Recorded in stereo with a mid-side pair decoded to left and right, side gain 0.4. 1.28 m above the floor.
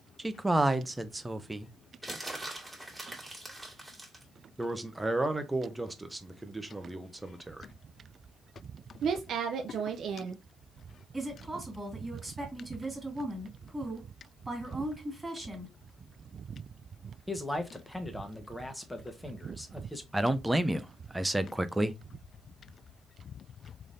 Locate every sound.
0.2 s a man speaking: 15° right, 0.6 m
2.0 s crumpling: 10° right, 1.8 m
4.6 s a man speaking: 15° right, 0.8 m
9.0 s a woman speaking: 70° right, 0.5 m
11.1 s a woman speaking: 15° right, 2 m
17.3 s a man speaking: 10° left, 1.1 m
20.1 s a man speaking: 10° right, 0.5 m